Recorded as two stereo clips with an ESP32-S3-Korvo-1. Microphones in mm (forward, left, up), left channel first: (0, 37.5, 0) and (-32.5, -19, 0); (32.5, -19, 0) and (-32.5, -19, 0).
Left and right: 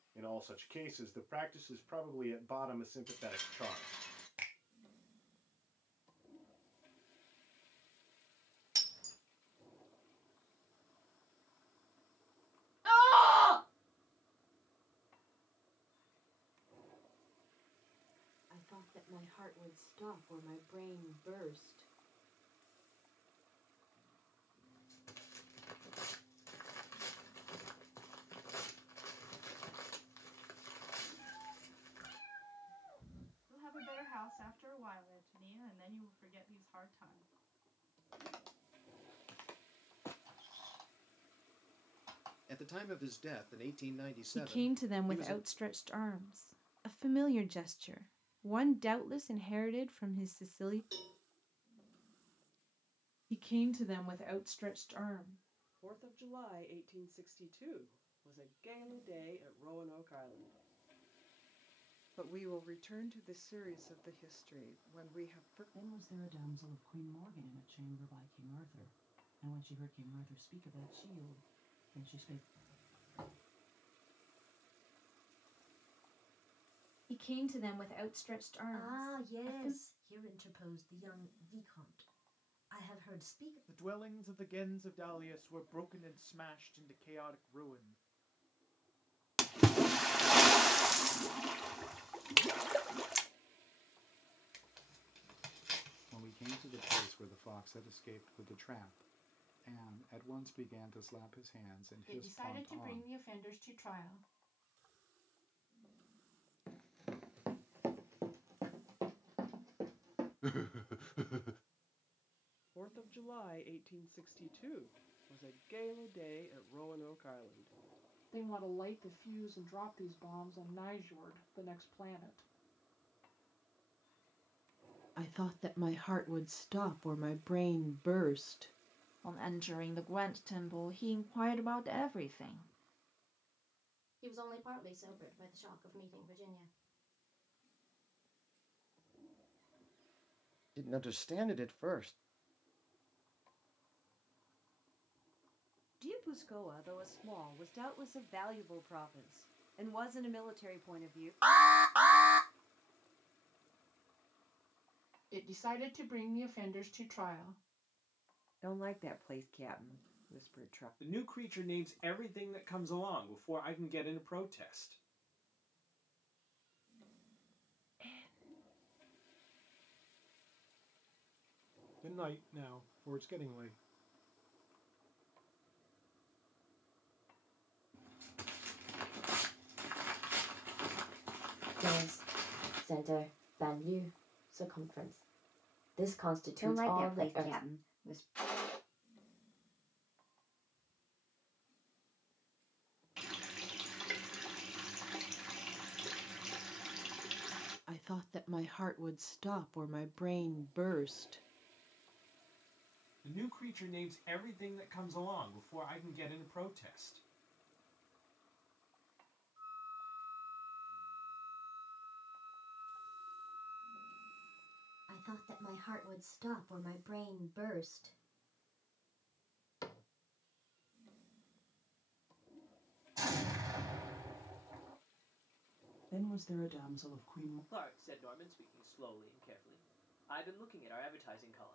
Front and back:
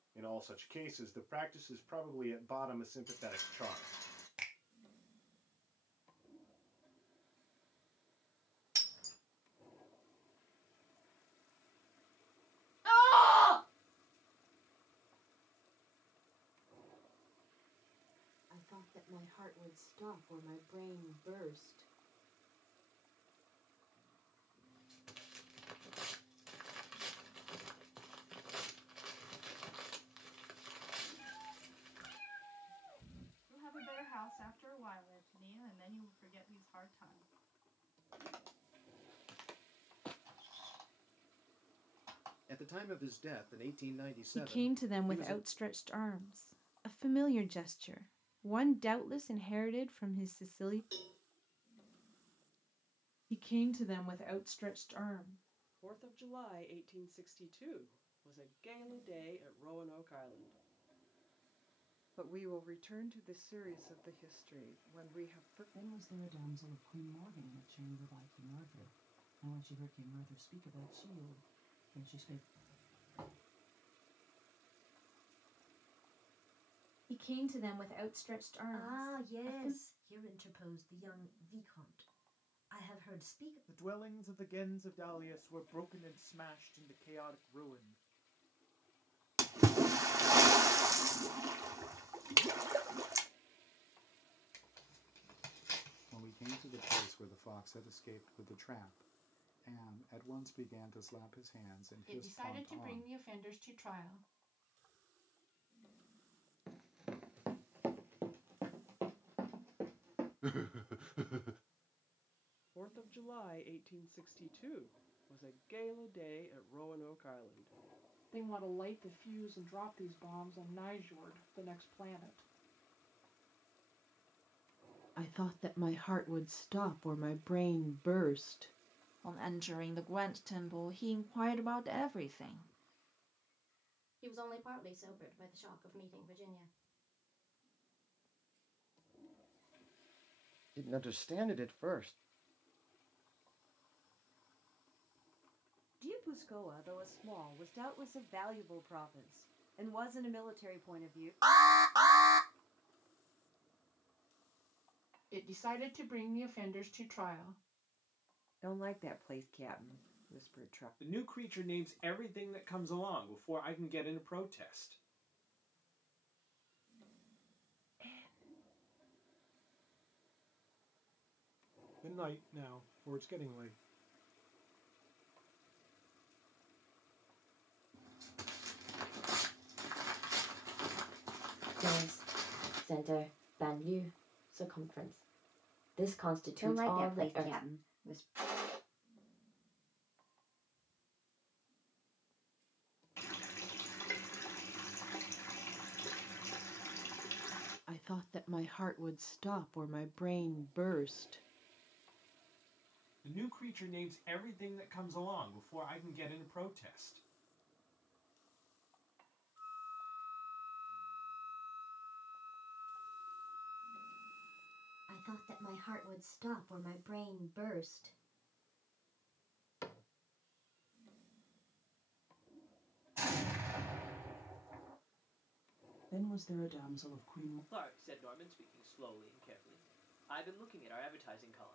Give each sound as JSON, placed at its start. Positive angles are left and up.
{"t": 0.1, "sound": "a man speaking", "azimuth_deg": -155, "distance_m": 1.2}
{"t": 3.1, "sound": "a chime", "azimuth_deg": -15, "distance_m": 0.7}
{"t": 4.4, "sound": "a finger snap", "azimuth_deg": -130, "distance_m": 0.6}
{"t": 8.8, "sound": "breaking glass", "azimuth_deg": -140, "distance_m": 1.3}
{"t": 12.8, "sound": "a scream", "azimuth_deg": -60, "distance_m": 1.3}
{"t": 18.5, "sound": "a woman speaking", "azimuth_deg": 170, "distance_m": 1.6}
{"t": 24.6, "sound": "tearing paper", "azimuth_deg": 100, "distance_m": 0.8}
{"t": 31.2, "sound": "a cat meowing", "azimuth_deg": 65, "distance_m": 1.1}
{"t": 33.5, "sound": "a woman speaking", "azimuth_deg": -65, "distance_m": 2.5}
{"t": 38.1, "sound": "footsteps", "azimuth_deg": 145, "distance_m": 1.2}
{"t": 40.2, "sound": "a squeak", "azimuth_deg": -140, "distance_m": 2.0}
{"t": 42.5, "sound": "a man speaking", "azimuth_deg": 140, "distance_m": 0.8}
{"t": 44.4, "sound": "a woman speaking", "azimuth_deg": -55, "distance_m": 0.5}
{"t": 50.9, "sound": "a cowbell", "azimuth_deg": -135, "distance_m": 2.5}
{"t": 53.3, "sound": "a woman speaking", "azimuth_deg": -55, "distance_m": 1.2}
{"t": 55.8, "sound": "a woman speaking", "azimuth_deg": -90, "distance_m": 1.3}
{"t": 62.2, "sound": "a woman speaking", "azimuth_deg": 135, "distance_m": 0.7}
{"t": 65.7, "sound": "a woman speaking", "azimuth_deg": -175, "distance_m": 1.9}
{"t": 72.5, "sound": "a doorbell", "azimuth_deg": -135, "distance_m": 3.0}
{"t": 77.1, "sound": "a woman speaking", "azimuth_deg": 130, "distance_m": 2.0}
{"t": 78.7, "sound": "a woman speaking", "azimuth_deg": -135, "distance_m": 2.5}
{"t": 83.7, "sound": "a man speaking", "azimuth_deg": -5, "distance_m": 0.8}
{"t": 89.4, "sound": "a splash", "azimuth_deg": 150, "distance_m": 0.6}
{"t": 94.5, "sound": "tearing paper", "azimuth_deg": -35, "distance_m": 1.5}
{"t": 96.1, "sound": "a man speaking", "azimuth_deg": 0, "distance_m": 0.8}
{"t": 102.1, "sound": "a woman speaking", "azimuth_deg": 110, "distance_m": 1.7}
{"t": 106.7, "sound": "running footsteps", "azimuth_deg": 90, "distance_m": 0.6}
{"t": 110.4, "sound": "laughter", "azimuth_deg": 120, "distance_m": 0.7}
{"t": 112.8, "sound": "a woman speaking", "azimuth_deg": 30, "distance_m": 0.7}
{"t": 118.3, "sound": "a woman speaking", "azimuth_deg": 55, "distance_m": 1.4}
{"t": 125.2, "sound": "a woman speaking", "azimuth_deg": -20, "distance_m": 0.5}
{"t": 129.2, "sound": "a woman speaking", "azimuth_deg": 85, "distance_m": 0.5}
{"t": 134.2, "sound": "a woman speaking", "azimuth_deg": -110, "distance_m": 1.8}
{"t": 140.8, "sound": "a man speaking", "azimuth_deg": 180, "distance_m": 0.5}
{"t": 146.0, "sound": "a woman speaking", "azimuth_deg": 170, "distance_m": 1.0}
{"t": 151.4, "sound": "an alarm", "azimuth_deg": 175, "distance_m": 0.8}
{"t": 155.3, "sound": "a woman speaking", "azimuth_deg": -140, "distance_m": 2.0}
{"t": 158.6, "sound": "a woman speaking", "azimuth_deg": 30, "distance_m": 0.8}
{"t": 161.0, "sound": "a man speaking", "azimuth_deg": 45, "distance_m": 1.3}
{"t": 168.0, "sound": "whispering", "azimuth_deg": -175, "distance_m": 0.7}
{"t": 172.0, "sound": "a man speaking", "azimuth_deg": -160, "distance_m": 0.7}
{"t": 177.9, "sound": "tearing paper", "azimuth_deg": -170, "distance_m": 1.0}
{"t": 181.8, "sound": "a woman speaking", "azimuth_deg": -115, "distance_m": 2.0}
{"t": 186.6, "sound": "a woman speaking", "azimuth_deg": 135, "distance_m": 1.5}
{"t": 188.3, "sound": "a gunshot", "azimuth_deg": 130, "distance_m": 1.4}
{"t": 193.2, "sound": "a running tap", "azimuth_deg": -40, "distance_m": 0.7}
{"t": 197.9, "sound": "a woman speaking", "azimuth_deg": -40, "distance_m": 0.5}
{"t": 203.2, "sound": "a man speaking", "azimuth_deg": 45, "distance_m": 2.0}
{"t": 209.6, "sound": "a flute", "azimuth_deg": -130, "distance_m": 2.0}
{"t": 215.1, "sound": "a woman speaking", "azimuth_deg": -135, "distance_m": 2.5}
{"t": 219.8, "sound": "a cupboard door", "azimuth_deg": 45, "distance_m": 0.5}
{"t": 223.2, "sound": "an explosion", "azimuth_deg": -125, "distance_m": 2.0}
{"t": 226.1, "sound": "a woman speaking", "azimuth_deg": 20, "distance_m": 1.5}
{"t": 227.7, "sound": "a man speaking", "azimuth_deg": 60, "distance_m": 1.5}